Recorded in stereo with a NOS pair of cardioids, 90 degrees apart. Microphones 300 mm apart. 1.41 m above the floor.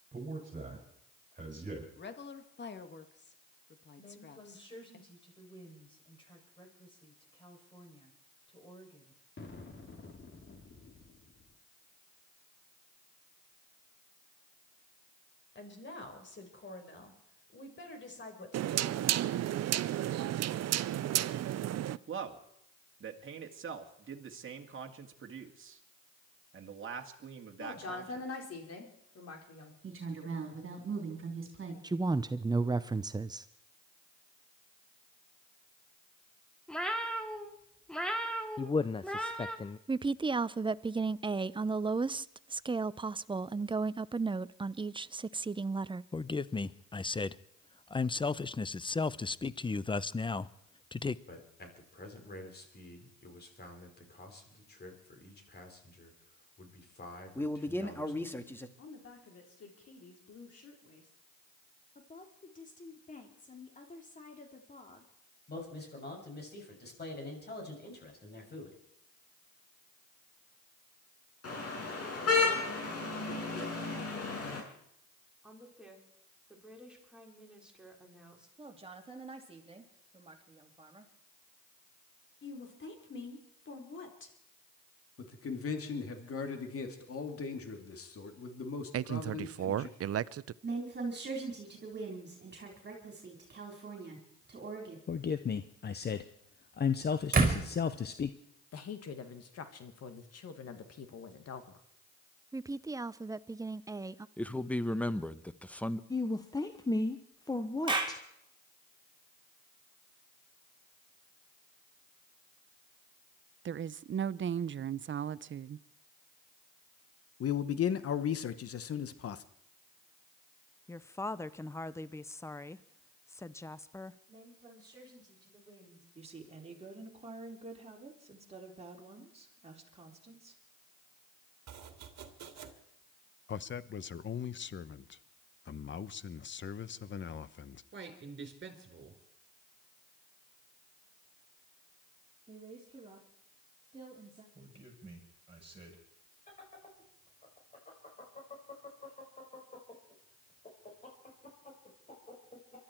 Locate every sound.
0.1 s a man speaking: 25° right, 6 m
2.0 s a woman speaking: 35° left, 2 m
4.0 s a woman speaking: 15° left, 7.5 m
9.4 s an explosion: 40° left, 3 m
15.6 s a woman speaking: 40° left, 5 m
18.5 s knocking: 60° right, 0.6 m
22.1 s a man speaking: 45° right, 2 m
27.6 s a woman speaking: 55° left, 5 m
29.8 s a woman speaking: 45° right, 3.5 m
31.8 s a woman speaking: 15° right, 0.7 m
36.7 s a cat meowing: straight ahead, 1.9 m
38.6 s a man speaking: 15° left, 0.5 m
39.9 s a woman speaking: 15° right, 0.6 m
46.1 s a man speaking: 15° left, 0.7 m
51.3 s a man speaking: 35° left, 5 m
57.4 s a man speaking: 5° left, 1.9 m
58.8 s a woman speaking: 50° left, 4.5 m
62.0 s a woman speaking: 25° left, 3 m
65.5 s a man speaking: 35° left, 7 m
71.4 s a car horn: 50° left, 7 m
75.4 s a woman speaking: 5° right, 4.5 m
78.6 s a woman speaking: 20° right, 3.5 m
82.4 s a woman speaking: 40° left, 4.5 m
85.2 s a man speaking: 50° left, 2.5 m
88.9 s a man speaking: 50° right, 0.7 m
90.6 s a woman speaking: 35° right, 4 m
95.1 s a man speaking: 35° left, 0.8 m
97.3 s a door slam: 30° right, 5 m
98.7 s a woman speaking: 55° left, 1.9 m
102.5 s a woman speaking: 10° right, 0.5 m
104.4 s a man speaking: 5° left, 1.0 m
106.1 s a woman speaking: 15° left, 1.1 m
107.9 s a clap: 15° right, 3 m
113.7 s a woman speaking: 40° right, 0.7 m
117.4 s a man speaking: 50° left, 1.1 m
120.9 s a woman speaking: 10° left, 0.7 m
124.3 s a woman speaking: 15° right, 7 m
126.2 s a woman speaking: 20° right, 4 m
131.7 s chopping: 60° right, 2 m
133.5 s a man speaking: 40° left, 0.9 m
137.9 s a man speaking: 40° right, 4 m
142.5 s a woman speaking: 20° right, 3.5 m
144.6 s a man speaking: 20° right, 8.5 m
146.5 s laughter: 25° left, 5.5 m